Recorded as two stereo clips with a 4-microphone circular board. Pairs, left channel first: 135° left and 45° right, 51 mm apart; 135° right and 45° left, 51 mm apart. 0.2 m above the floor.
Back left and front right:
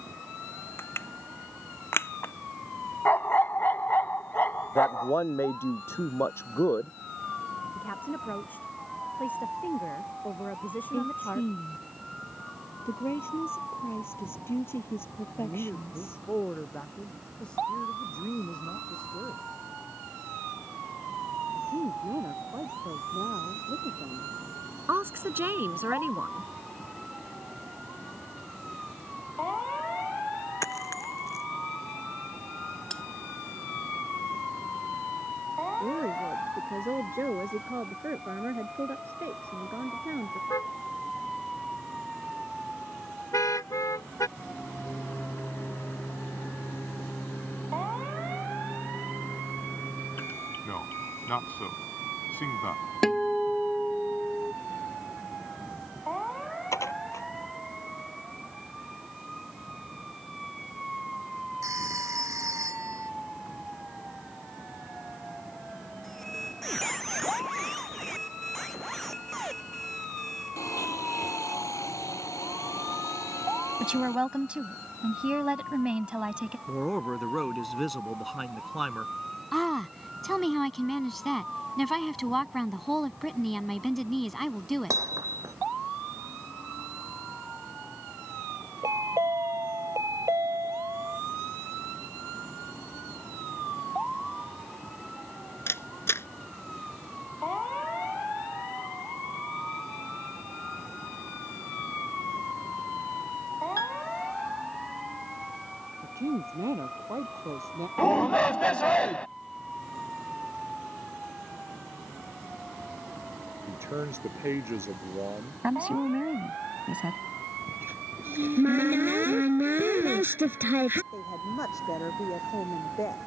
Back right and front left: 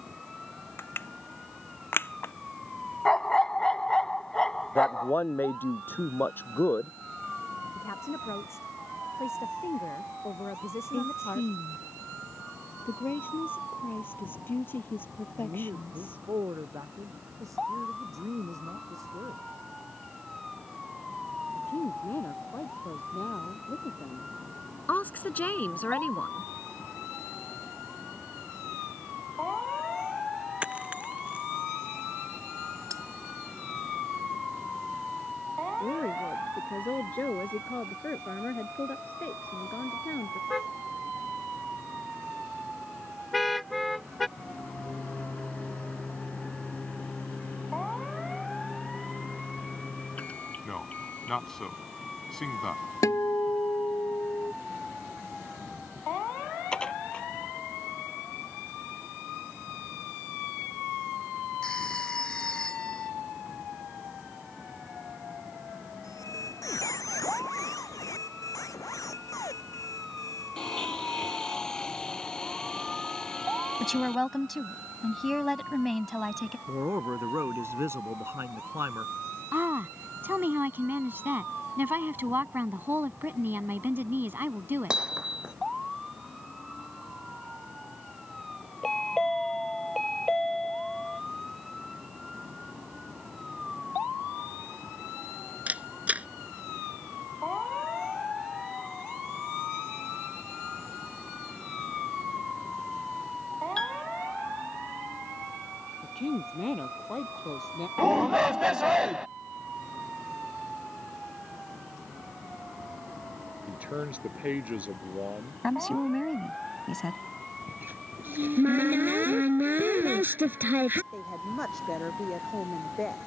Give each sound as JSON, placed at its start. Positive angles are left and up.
{"t": 0.8, "sound": "crushing", "azimuth_deg": 175}
{"t": 3.0, "sound": "a dog barking", "azimuth_deg": 155}
{"t": 4.8, "sound": "a man speaking", "azimuth_deg": 175}
{"t": 7.8, "sound": "a woman speaking", "azimuth_deg": -170}
{"t": 10.9, "sound": "a woman speaking", "azimuth_deg": 175}
{"t": 15.4, "sound": "a man speaking", "azimuth_deg": 60}
{"t": 21.6, "sound": "a woman speaking", "azimuth_deg": -80}
{"t": 24.9, "sound": "a woman speaking", "azimuth_deg": -80}
{"t": 30.6, "sound": "a dropped coin", "azimuth_deg": 115}
{"t": 32.9, "sound": "cutlery clinking", "azimuth_deg": 55}
{"t": 35.8, "sound": "a woman speaking", "azimuth_deg": -80}
{"t": 40.5, "sound": "a car horn", "azimuth_deg": 135}
{"t": 44.4, "sound": "a microwave", "azimuth_deg": 165}
{"t": 50.6, "sound": "a man speaking", "azimuth_deg": 145}
{"t": 53.0, "sound": "a guitar", "azimuth_deg": -145}
{"t": 56.7, "sound": "dishes clattering", "azimuth_deg": 150}
{"t": 61.6, "sound": "a phone ringing", "azimuth_deg": -60}
{"t": 66.0, "sound": "a squeak", "azimuth_deg": -140}
{"t": 70.6, "sound": "a blender", "azimuth_deg": 150}
{"t": 73.8, "sound": "a woman speaking", "azimuth_deg": -50}
{"t": 76.7, "sound": "a man speaking", "azimuth_deg": 45}
{"t": 79.5, "sound": "a woman speaking", "azimuth_deg": 45}
{"t": 84.9, "sound": "hammering", "azimuth_deg": -30}
{"t": 88.8, "sound": "a chime", "azimuth_deg": -50}
{"t": 95.7, "sound": "a camera shutter", "azimuth_deg": 105}
{"t": 103.8, "sound": "a piano", "azimuth_deg": 150}
{"t": 106.0, "sound": "a woman speaking", "azimuth_deg": -50}
{"t": 108.0, "sound": "a shout", "azimuth_deg": 100}
{"t": 113.7, "sound": "a man speaking", "azimuth_deg": -15}
{"t": 115.6, "sound": "a woman speaking", "azimuth_deg": -60}
{"t": 117.7, "sound": "a cupboard door", "azimuth_deg": -5}
{"t": 121.1, "sound": "a woman speaking", "azimuth_deg": 140}